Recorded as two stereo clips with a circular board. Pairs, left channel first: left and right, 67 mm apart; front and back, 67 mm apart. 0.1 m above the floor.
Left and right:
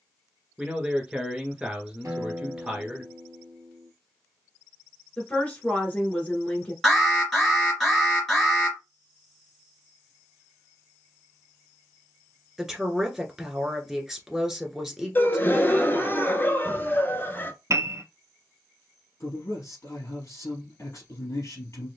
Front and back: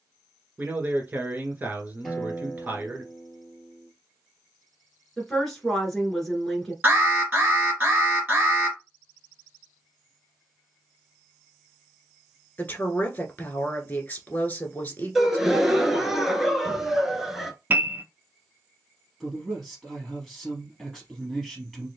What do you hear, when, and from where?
0.6 s a man speaking: 150° right, 1.3 m
2.0 s a guitar: 85° right, 1.5 m
5.2 s a woman speaking: 80° left, 1.5 m
6.8 s an alarm: 170° left, 2.5 m
12.6 s a woman speaking: 10° right, 1.1 m
15.2 s a gasp: 100° left, 0.8 m
17.7 s a piano: 120° right, 0.7 m
19.2 s a man speaking: 95° left, 2.5 m